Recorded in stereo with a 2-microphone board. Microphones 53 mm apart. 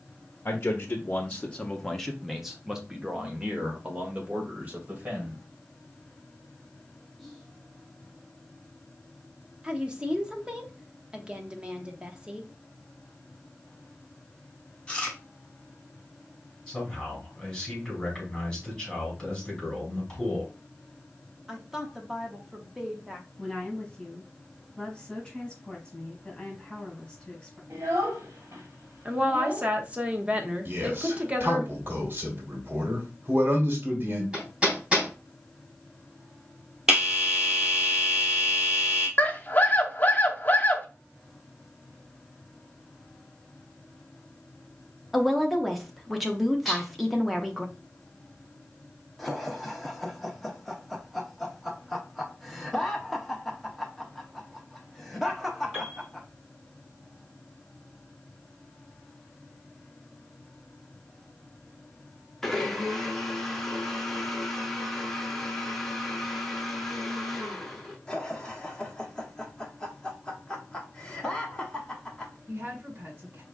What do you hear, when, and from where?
0.5 s a man speaking: 45° left (ahead or behind), 0.9 m; by 5.4 s 30° right (ahead or behind), 2 m
7.2 s whispering: centre (ahead or behind), 0.7 m
9.6 s a woman speaking: 20° right (ahead or behind), 0.7 m
14.9 s chewing: 20° left (ahead or behind), 1.0 m
16.7 s a man speaking: 10° left (ahead or behind), 3 m
21.5 s a woman speaking: 10° right (ahead or behind), 0.9 m
23.4 s a woman speaking: 15° left (ahead or behind), 3.5 m
27.7 s a child speaking: 65° right (ahead or behind), 1.3 m
29.1 s a woman speaking: 25° right (ahead or behind), 0.7 m
30.6 s a man speaking: 40° right (ahead or behind), 1.6 m
34.3 s hammering: 15° right (ahead or behind), 3.5 m
36.9 s a bell: 10° right (ahead or behind), 2.5 m
39.2 s a scream: 35° left (ahead or behind), 0.7 m
45.1 s a woman speaking: centre (ahead or behind), 0.7 m
46.6 s dishes clattering: centre (ahead or behind), 1.6 m
49.2 s laughter: 5° left (ahead or behind), 0.6 m
55.7 s a piano: 10° left (ahead or behind), 3.5 m
62.4 s a blender: 5° left (ahead or behind), 0.8 m
68.1 s laughter: 15° left (ahead or behind), 1.1 m
72.5 s a woman speaking: 50° right (ahead or behind), 1.6 m